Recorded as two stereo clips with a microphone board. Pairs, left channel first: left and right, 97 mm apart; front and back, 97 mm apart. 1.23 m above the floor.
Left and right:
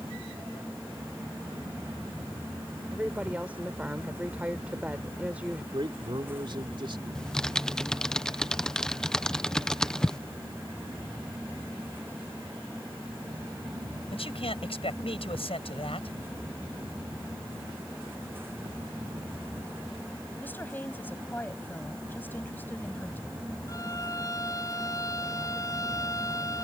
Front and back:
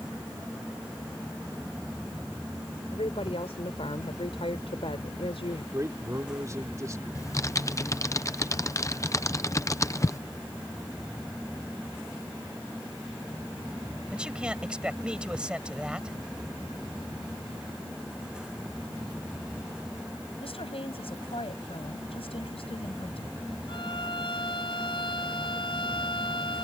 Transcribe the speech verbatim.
Everybody else in the farm had retired to bed. As you great murmurs in the distance. But you can't expect me to assent to that. Mister Haynes is a quiet fellow, just interested in hunting.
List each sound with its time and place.
2.9 s a woman speaking: 15° right
5.7 s a man speaking: 125° right
7.2 s typing on a keyboard: 10° left
14.1 s a man speaking: 100° left
20.4 s a woman speaking: 20° left
23.7 s a violin: 35° left